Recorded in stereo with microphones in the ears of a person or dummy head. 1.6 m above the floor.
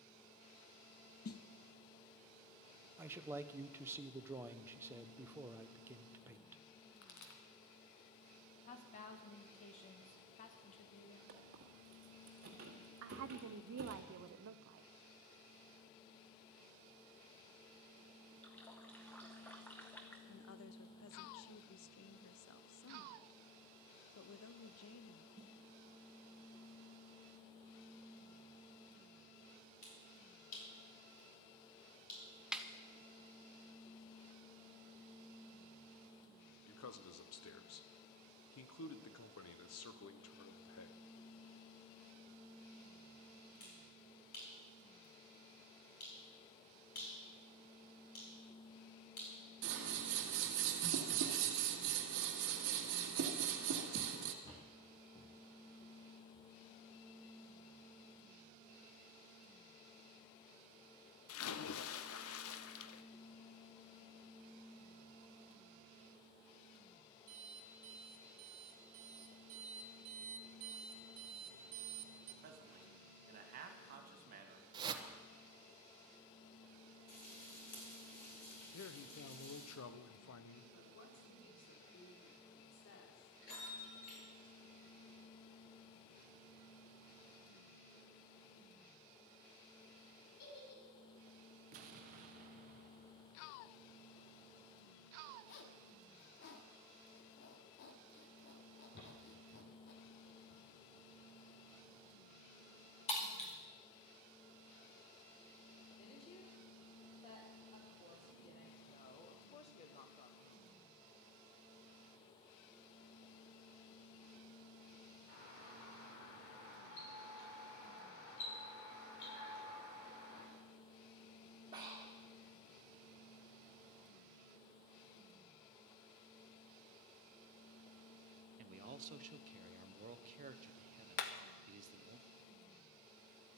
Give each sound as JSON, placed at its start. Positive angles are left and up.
{"t": 1.2, "sound": "a snare drum", "side_deg": 50, "distance_m": 0.6}
{"t": 3.0, "sound": "a man speaking", "side_deg": -15, "distance_m": 0.8}
{"t": 7.0, "sound": "a pop", "side_deg": 50, "distance_m": 2.5}
{"t": 8.6, "sound": "a woman speaking", "side_deg": 45, "distance_m": 1.6}
{"t": 11.3, "sound": "a squeak", "side_deg": -40, "distance_m": 1.4}
{"t": 13.0, "sound": "a woman speaking", "side_deg": -70, "distance_m": 0.6}
{"t": 18.4, "sound": "a running tap", "side_deg": 10, "distance_m": 0.8}
{"t": 20.3, "sound": "a woman speaking", "side_deg": 80, "distance_m": 0.7}
{"t": 25.4, "sound": "a snare drum", "side_deg": 25, "distance_m": 3.5}
{"t": 29.8, "sound": "a finger snap", "side_deg": 50, "distance_m": 7.0}
{"t": 32.5, "sound": "a snare drum", "side_deg": 0, "distance_m": 0.8}
{"t": 36.7, "sound": "a man speaking", "side_deg": 80, "distance_m": 1.2}
{"t": 43.6, "sound": "a finger snap", "side_deg": 55, "distance_m": 5.5}
{"t": 49.6, "sound": "scissors", "side_deg": -55, "distance_m": 1.4}
{"t": 54.4, "sound": "footsteps", "side_deg": 20, "distance_m": 3.0}
{"t": 61.3, "sound": "a splash", "side_deg": 80, "distance_m": 0.7}
{"t": 67.3, "sound": "an alarm clock", "side_deg": -45, "distance_m": 1.0}
{"t": 72.4, "sound": "a man speaking", "side_deg": -50, "distance_m": 1.8}
{"t": 74.7, "sound": "a whoosh", "side_deg": -25, "distance_m": 1.2}
{"t": 77.1, "sound": "frying", "side_deg": 55, "distance_m": 5.5}
{"t": 78.7, "sound": "a man speaking", "side_deg": 85, "distance_m": 0.9}
{"t": 80.7, "sound": "a woman speaking", "side_deg": 70, "distance_m": 3.5}
{"t": 83.4, "sound": "a bell", "side_deg": 55, "distance_m": 7.5}
{"t": 90.4, "sound": "a giggle", "side_deg": 55, "distance_m": 4.5}
{"t": 91.7, "sound": "an explosion", "side_deg": -40, "distance_m": 0.7}
{"t": 95.5, "sound": "a zipper", "side_deg": 50, "distance_m": 1.5}
{"t": 98.9, "sound": "footsteps", "side_deg": 55, "distance_m": 3.5}
{"t": 103.1, "sound": "breaking glass", "side_deg": 35, "distance_m": 2.0}
{"t": 106.0, "sound": "a woman speaking", "side_deg": 35, "distance_m": 4.0}
{"t": 108.8, "sound": "a woman speaking", "side_deg": 35, "distance_m": 1.2}
{"t": 115.3, "sound": "a doorbell", "side_deg": 70, "distance_m": 6.5}
{"t": 121.7, "sound": "breathing", "side_deg": -25, "distance_m": 2.0}
{"t": 128.6, "sound": "a man speaking", "side_deg": -45, "distance_m": 0.7}
{"t": 131.2, "sound": "hammering", "side_deg": 50, "distance_m": 0.7}